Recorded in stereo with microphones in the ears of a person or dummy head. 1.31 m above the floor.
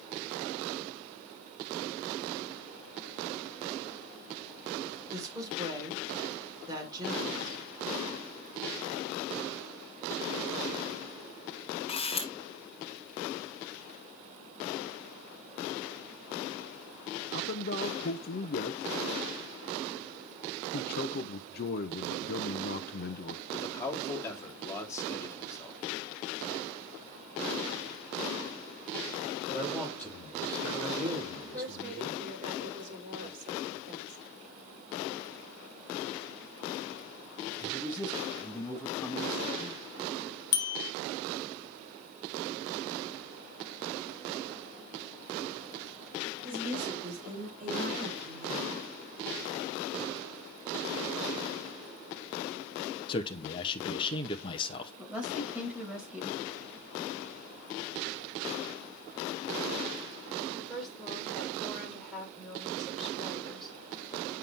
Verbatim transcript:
This was brave, that gentle. Up and down, hopefully yes. He chuckled with joy when Yummy knocked him into it. With a powerful effort, Rod steadied himself. But I want to know what I will. First made it clear that he was aware of self-defense. Is it resistant and been overcome in this way? His music was in a moment. Certainly, I should be ashamed of myself. But Leslie came to the rescue.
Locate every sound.
5.1 s a woman speaking: 20° right (ahead or behind), 4 m
11.9 s a camera shutter: 25° left (ahead or behind), 0.9 m
17.3 s a man speaking: 45° left (ahead or behind), 0.7 m
23.5 s a man speaking: 20° left (ahead or behind), 2.5 m
29.5 s a man speaking: 15° left (ahead or behind), 5 m
31.4 s a woman speaking: 40° right (ahead or behind), 4.5 m
37.6 s a man speaking: 20° left (ahead or behind), 6 m
40.5 s a bell: 45° left (ahead or behind), 0.7 m
46.4 s a woman speaking: 45° right (ahead or behind), 5 m
53.1 s a man speaking: 35° left (ahead or behind), 0.8 m
55.0 s a woman speaking: 5° right (ahead or behind), 6 m
60.5 s a woman speaking: 5° left (ahead or behind), 5 m